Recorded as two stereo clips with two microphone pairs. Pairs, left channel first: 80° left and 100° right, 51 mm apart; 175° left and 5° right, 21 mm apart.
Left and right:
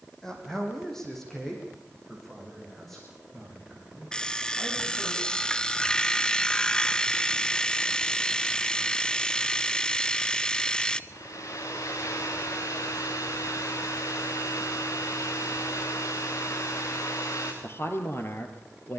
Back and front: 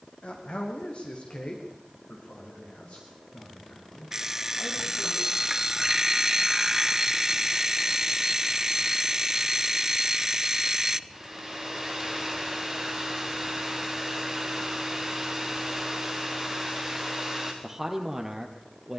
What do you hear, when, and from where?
0.2 s a man speaking: 160° left, 6 m; by 5.1 s 170° left, 11.5 m
4.1 s an alarm clock: 30° left, 0.8 m
11.1 s a hair dryer: 75° left, 4 m
17.6 s a man speaking: 60° left, 3 m